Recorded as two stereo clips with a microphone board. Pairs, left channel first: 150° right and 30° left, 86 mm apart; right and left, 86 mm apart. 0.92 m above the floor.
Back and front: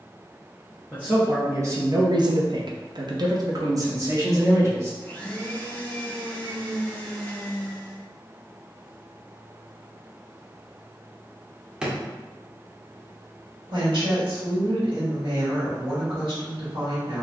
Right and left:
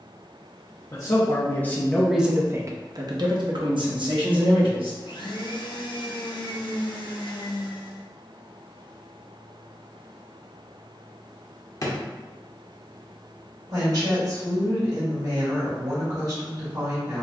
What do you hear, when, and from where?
0.9 s a man speaking: 40° right, 0.9 m; by 4.9 s 85° left, 1.5 m
5.0 s a blender: 75° right, 0.7 m
11.8 s a drawer: 50° right, 0.8 m
13.7 s a woman speaking: 55° left, 1.8 m